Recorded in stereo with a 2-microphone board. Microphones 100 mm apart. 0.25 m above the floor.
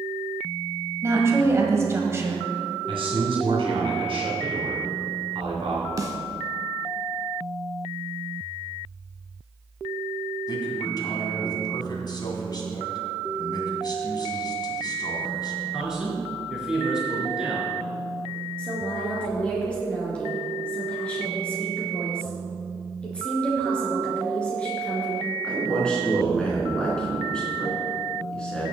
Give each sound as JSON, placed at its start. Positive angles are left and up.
{"t": 1.0, "sound": "a woman speaking", "side_deg": -30, "distance_m": 1.7}
{"t": 2.9, "sound": "a man speaking", "side_deg": -60, "distance_m": 2.5}
{"t": 6.0, "sound": "a snare drum", "side_deg": -35, "distance_m": 1.3}
{"t": 10.5, "sound": "a man speaking", "side_deg": 45, "distance_m": 2.0}
{"t": 15.7, "sound": "a man speaking", "side_deg": -5, "distance_m": 3.0}
{"t": 18.6, "sound": "a woman speaking", "side_deg": 10, "distance_m": 3.5}
{"t": 25.4, "sound": "a man speaking", "side_deg": 10, "distance_m": 3.5}